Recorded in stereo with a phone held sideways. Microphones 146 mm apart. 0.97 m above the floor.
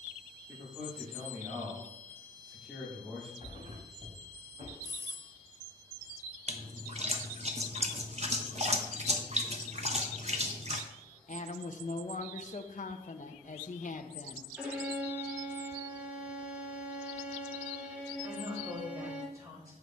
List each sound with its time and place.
0.5 s a man speaking: 5° right (ahead or behind), 3.5 m
3.4 s a thud: 45° right (ahead or behind), 3 m
4.8 s a doorbell: 35° left (ahead or behind), 0.7 m
6.5 s a splash: 45° right (ahead or behind), 0.9 m
11.3 s a woman speaking: 55° left (ahead or behind), 0.7 m
14.6 s a violin: 10° right (ahead or behind), 2.5 m
18.2 s a woman speaking: 20° right (ahead or behind), 4.5 m